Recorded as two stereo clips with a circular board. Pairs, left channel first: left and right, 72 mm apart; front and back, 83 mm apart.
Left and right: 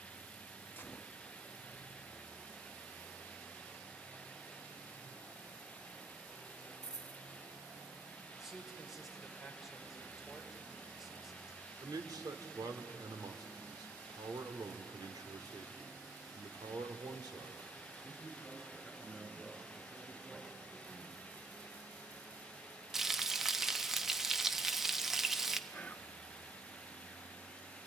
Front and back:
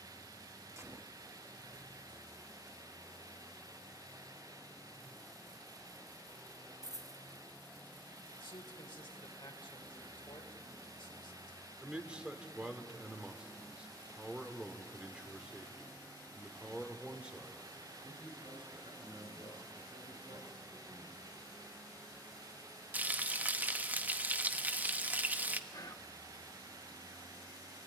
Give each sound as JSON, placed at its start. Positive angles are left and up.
{"t": 0.8, "sound": "a gunshot", "azimuth_deg": 140, "distance_m": 1.3}
{"t": 6.8, "sound": "a dropped coin", "azimuth_deg": 95, "distance_m": 1.3}
{"t": 8.3, "sound": "a man speaking", "azimuth_deg": -5, "distance_m": 3.0}
{"t": 11.8, "sound": "a man speaking", "azimuth_deg": -100, "distance_m": 1.8}
{"t": 18.0, "sound": "a man speaking", "azimuth_deg": 180, "distance_m": 7.5}
{"t": 22.9, "sound": "frying", "azimuth_deg": -165, "distance_m": 0.9}
{"t": 25.7, "sound": "whispering", "azimuth_deg": 25, "distance_m": 1.1}